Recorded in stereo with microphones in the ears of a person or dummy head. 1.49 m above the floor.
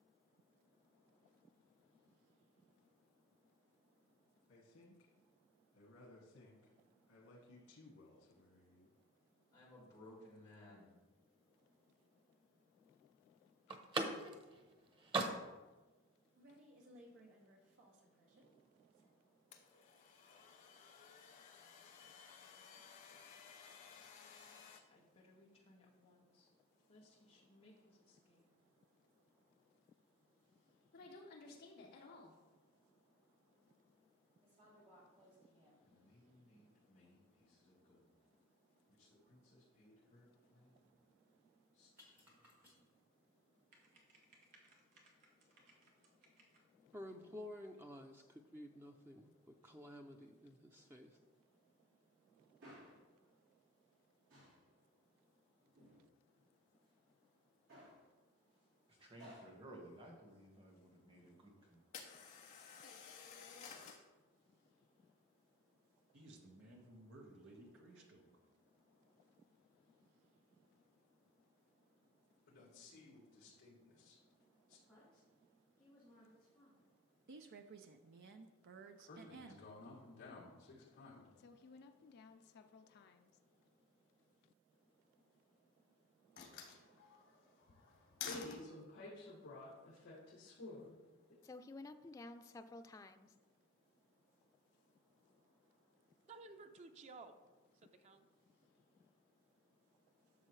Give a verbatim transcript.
I think, I rather think, I like you too well to marry you. I'm a broken man. Reddy is laboring under a false impression. I'd better return at once, lest he should make his escape. But I don't understand it at all. His father walked close to him. The maiden named many pieces of gold, which the princess paid her for. Her imploring eyes could read nothing but calamity in his face. If trained for it early, I believe I would have made a good companion. He's the man who murdered Lady Greystoke. But not see with distinctness. But he was Margaret's father. These represent men, birds, and animals. He's gone up and down six times. So he went up and down several times. Ladies with pipes are brought, affect to swoon. So he went up and down several times. Don Bertuccio, said the Count.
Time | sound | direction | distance
4.5 | a man speaking | 85° left | 2 m
9.5 | a man speaking | 20° left (ahead or behind) | 4.5 m
13.7 | a door slam | 35° right (ahead or behind) | 1.0 m
16.4 | a woman speaking | 80° right | 2.5 m
19.5 | a blender | 45° left (ahead or behind) | 0.7 m
24.9 | a woman speaking | 35° left (ahead or behind) | 1.9 m
30.9 | a woman speaking | 55° left (ahead or behind) | 2.5 m
34.4 | a woman speaking | 35° right (ahead or behind) | 4.5 m
35.8 | a man speaking | 40° left (ahead or behind) | 5 m
42.0 | a rattle | 15° right (ahead or behind) | 1.3 m
43.7 | typing on a keyboard | 50° right (ahead or behind) | 1.6 m
46.9 | a woman speaking | 20° right (ahead or behind) | 0.5 m
52.6 | a man speaking | 85° right | 4.5 m
58.9 | a man speaking | 30° right (ahead or behind) | 1.7 m
61.9 | a camera shutter | 40° left (ahead or behind) | 1.5 m
66.1 | a man speaking | 75° right (ahead or behind) | 1.7 m
72.5 | a man speaking | 60° left (ahead or behind) | 3.5 m
74.9 | a woman speaking | 10° left (ahead or behind) | 2.5 m
77.3 | a woman speaking | 75° right (ahead or behind) | 0.6 m
79.0 | a man speaking | 55° left (ahead or behind) | 3 m
81.4 | a woman speaking | 60° left (ahead or behind) | 0.6 m
86.4 | a door slam | 70° left (ahead or behind) | 2.5 m
88.2 | a woman speaking | 65° left (ahead or behind) | 2.5 m
91.4 | a woman speaking | 15° left (ahead or behind) | 0.5 m
96.3 | a woman speaking | 45° right (ahead or behind) | 0.8 m